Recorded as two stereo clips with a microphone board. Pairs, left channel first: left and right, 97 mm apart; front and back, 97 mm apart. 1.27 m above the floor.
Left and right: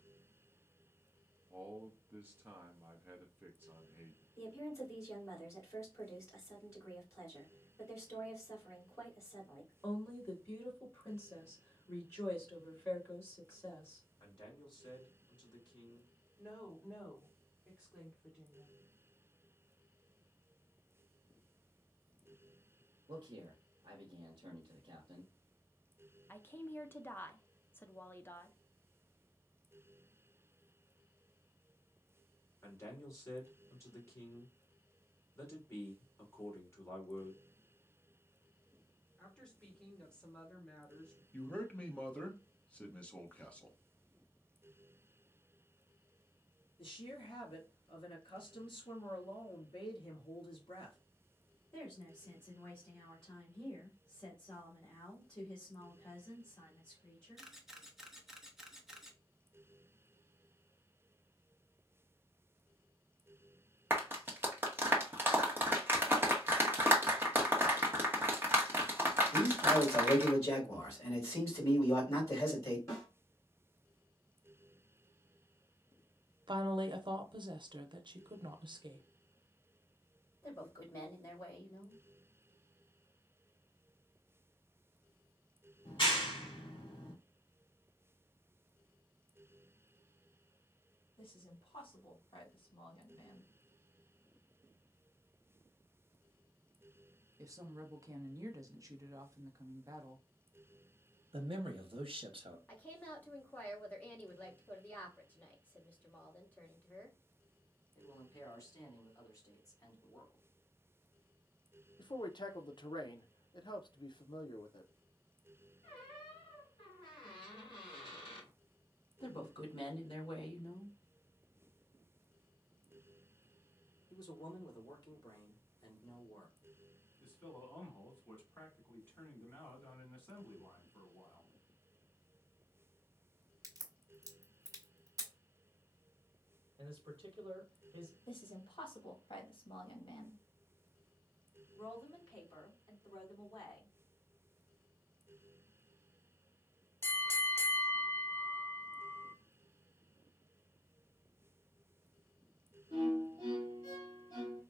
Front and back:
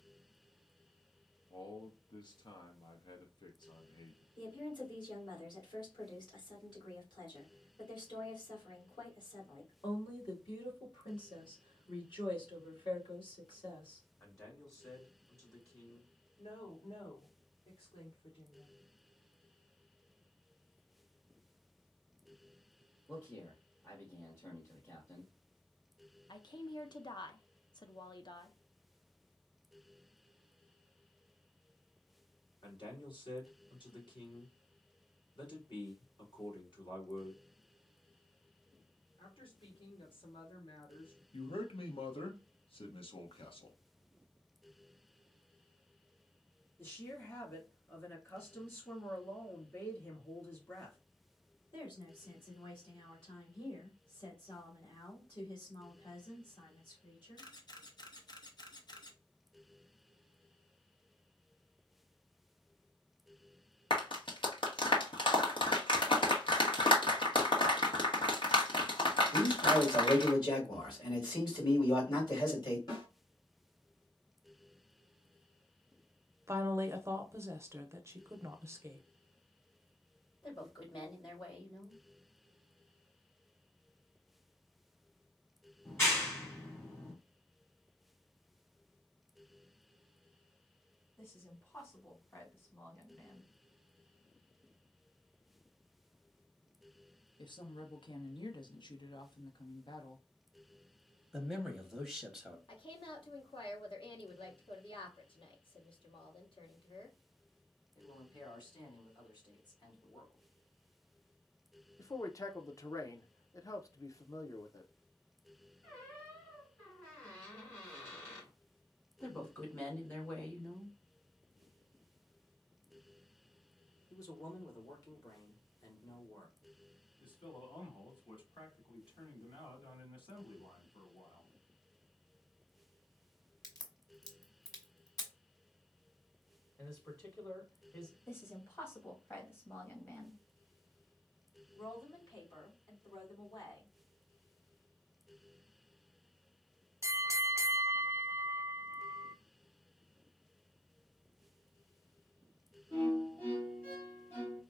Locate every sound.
1.5 s a man speaking: 25° right, 0.6 m
4.4 s a woman speaking: 35° left, 2.0 m
9.8 s a woman speaking: 30° left, 2 m
14.2 s a man speaking: 55° left, 2.5 m
16.4 s a woman speaking: 15° left, 1.5 m
23.1 s a man speaking: 65° right, 1.0 m
26.3 s a woman speaking: 25° left, 0.6 m
32.6 s a man speaking: 30° left, 2 m
39.2 s a woman speaking: 10° left, 1.5 m
41.3 s a man speaking: 15° left, 1.0 m
46.8 s a woman speaking: 65° left, 2 m
51.7 s a woman speaking: 30° left, 2 m
57.4 s a camera shutter: 5° right, 0.8 m
63.9 s a clap: 20° right, 0.9 m
69.3 s a man speaking: 35° left, 3 m
72.9 s a snare drum: 35° left, 2 m
76.5 s a woman speaking: 120° right, 0.7 m
80.4 s a woman speaking: 40° left, 3 m
85.8 s a clap: 60° left, 2.5 m
91.2 s a woman speaking: 65° left, 1.8 m
97.4 s a woman speaking: 35° right, 0.8 m
101.3 s a man speaking: 90° right, 0.9 m
102.7 s a woman speaking: 20° left, 1.3 m
108.0 s a man speaking: 40° left, 1.9 m
112.0 s a man speaking: 55° left, 0.6 m
115.8 s a squeak: 60° left, 2.5 m
119.2 s a woman speaking: 60° left, 2.5 m
124.1 s a man speaking: 50° left, 1.5 m
127.2 s a man speaking: 25° left, 2.5 m
133.6 s a crack: 40° right, 1.4 m
136.8 s a man speaking: 65° right, 1.1 m
138.3 s a woman speaking: 65° left, 1.4 m
141.8 s a woman speaking: 45° left, 2.5 m
147.0 s a bell: 140° left, 0.5 m
152.9 s a violin: 60° left, 1.6 m